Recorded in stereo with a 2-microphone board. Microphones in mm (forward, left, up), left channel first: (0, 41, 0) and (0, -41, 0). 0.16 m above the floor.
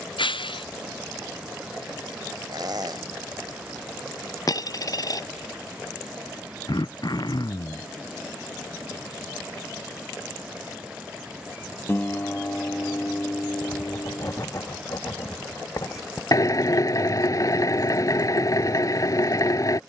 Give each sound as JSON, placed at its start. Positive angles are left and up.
{"t": 0.2, "sound": "breaking glass", "side_deg": 85}
{"t": 2.5, "sound": "a squeak", "side_deg": -55}
{"t": 4.5, "sound": "a dropped coin", "side_deg": 50}
{"t": 6.7, "sound": "throat clearing", "side_deg": 55}
{"t": 11.9, "sound": "a guitar", "side_deg": 25}
{"t": 13.6, "sound": "writing", "side_deg": 40}
{"t": 16.3, "sound": "a drill", "side_deg": 45}